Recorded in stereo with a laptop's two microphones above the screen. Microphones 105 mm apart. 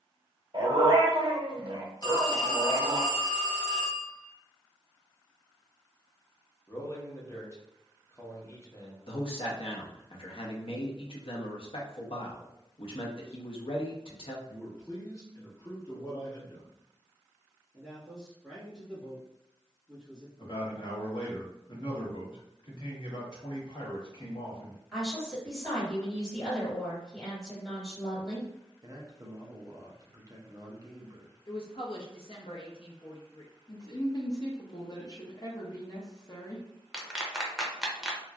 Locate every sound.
0.5 s a dog barking: 55° right (ahead or behind), 0.9 m
2.0 s a phone ringing: 45° left (ahead or behind), 1.1 m
6.7 s a man speaking: 30° left (ahead or behind), 0.9 m
9.1 s a man speaking: 60° left (ahead or behind), 0.8 m
14.5 s a man speaking: 35° left (ahead or behind), 1.0 m
17.7 s a man speaking: 5° right (ahead or behind), 1.2 m
20.4 s a man speaking: 55° left (ahead or behind), 1.1 m
24.9 s a woman speaking: 5° left (ahead or behind), 1.7 m
28.8 s a man speaking: 35° right (ahead or behind), 0.6 m
31.5 s a woman speaking: 65° left (ahead or behind), 0.8 m
33.7 s a woman speaking: 40° left (ahead or behind), 0.7 m
36.9 s a clap: 5° right (ahead or behind), 0.7 m